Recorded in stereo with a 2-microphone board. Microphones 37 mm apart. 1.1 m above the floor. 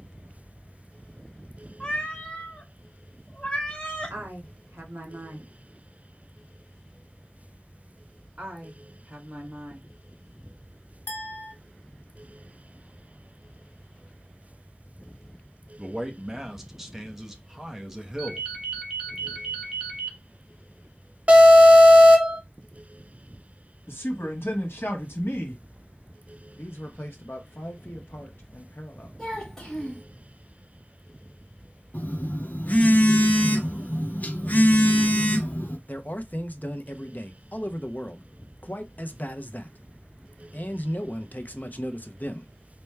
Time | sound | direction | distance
1.8 | a cat meowing | 25° left (ahead or behind) | 0.9 m
4.1 | a woman speaking | 70° right (ahead or behind) | 1.9 m
8.4 | a woman speaking | 30° right (ahead or behind) | 2.5 m
11.1 | a clink | 90° left | 1.2 m
15.8 | a man speaking | 5° right (ahead or behind) | 0.8 m
18.2 | a ringtone | 10° right (ahead or behind) | 1.4 m
21.3 | an alarm | 30° right (ahead or behind) | 1.3 m
23.9 | a woman speaking | 75° left (ahead or behind) | 1.1 m
26.6 | a man speaking | 80° left | 0.5 m
29.2 | a child speaking | 10° left (ahead or behind) | 0.9 m
31.9 | a phone buzzing | 45° left (ahead or behind) | 0.5 m
35.9 | a man speaking | 50° left (ahead or behind) | 0.5 m